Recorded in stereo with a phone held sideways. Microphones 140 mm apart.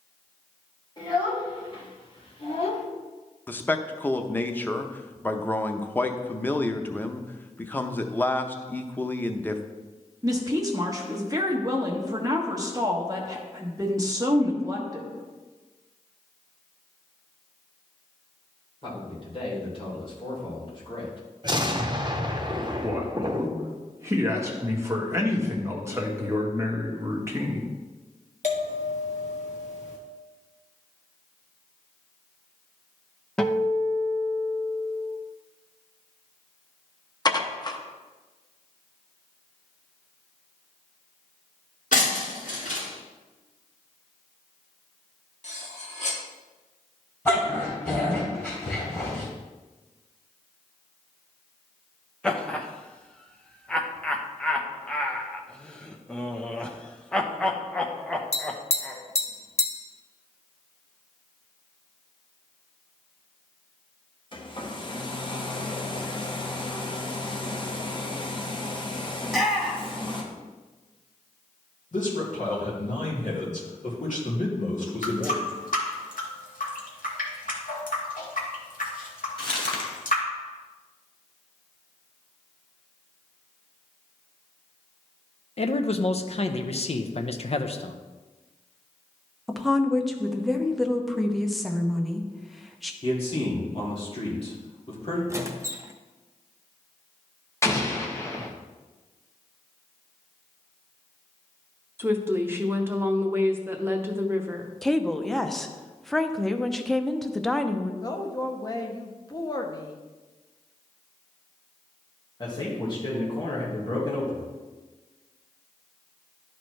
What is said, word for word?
The spectacle of nature, by growing quite familiar to him, becomes at last equally indifferent. Miss Peasemarsh was very willing for now her stall that had been so neglected. Probably today the total is fourfold as great. Well, he asked me for anything outside the ordinary routine. This reptile had nine heads, of which the midmost was immortal. Edward was most kindly received by Mister Heatherstone. Upon which, with very little previous ceremony, he had seen on the street with perfect. Swiftly she went along the ways that led to the river. Table, yes. Frankly, when she came into the dining room... Go your way, you bore me. A safe which stood in the corner had been broken open.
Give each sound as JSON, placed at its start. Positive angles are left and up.
{"t": 1.0, "sound": "a child speaking", "side_deg": 30, "distance_m": 3.0}
{"t": 3.5, "sound": "a man speaking", "side_deg": 15, "distance_m": 0.6}
{"t": 10.2, "sound": "a woman speaking", "side_deg": -25, "distance_m": 1.3}
{"t": 18.8, "sound": "a man speaking", "side_deg": 40, "distance_m": 3.0}
{"t": 21.4, "sound": "an explosion", "side_deg": -30, "distance_m": 0.8}
{"t": 22.8, "sound": "a man speaking", "side_deg": -20, "distance_m": 1.4}
{"t": 28.4, "sound": "a bell", "side_deg": 60, "distance_m": 1.6}
{"t": 33.4, "sound": "a guitar", "side_deg": 5, "distance_m": 0.7}
{"t": 37.2, "sound": "dishes clattering", "side_deg": 30, "distance_m": 0.6}
{"t": 41.9, "sound": "breaking glass", "side_deg": 70, "distance_m": 3.5}
{"t": 45.4, "sound": "cutlery clinking", "side_deg": 60, "distance_m": 1.2}
{"t": 47.2, "sound": "a dog barking", "side_deg": 15, "distance_m": 3.5}
{"t": 52.2, "sound": "laughter", "side_deg": 5, "distance_m": 0.9}
{"t": 58.3, "sound": "tapping", "side_deg": 50, "distance_m": 1.0}
{"t": 64.3, "sound": "a hair dryer", "side_deg": 35, "distance_m": 0.9}
{"t": 69.2, "sound": "a shout", "side_deg": 0, "distance_m": 2.5}
{"t": 71.9, "sound": "a man speaking", "side_deg": 65, "distance_m": 2.5}
{"t": 75.0, "sound": "a running tap", "side_deg": 80, "distance_m": 1.7}
{"t": 79.4, "sound": "crumpling", "side_deg": 35, "distance_m": 1.7}
{"t": 85.6, "sound": "a man speaking", "side_deg": 45, "distance_m": 0.6}
{"t": 89.5, "sound": "a woman speaking", "side_deg": 0, "distance_m": 0.9}
{"t": 93.0, "sound": "a man speaking", "side_deg": 45, "distance_m": 2.5}
{"t": 95.3, "sound": "a squeak", "side_deg": -20, "distance_m": 0.7}
{"t": 97.6, "sound": "an explosion", "side_deg": 20, "distance_m": 1.0}
{"t": 102.0, "sound": "a woman speaking", "side_deg": -15, "distance_m": 0.7}
{"t": 104.8, "sound": "a woman speaking", "side_deg": 0, "distance_m": 0.5}
{"t": 108.0, "sound": "a woman speaking", "side_deg": 25, "distance_m": 0.8}
{"t": 112.4, "sound": "a man speaking", "side_deg": 30, "distance_m": 1.5}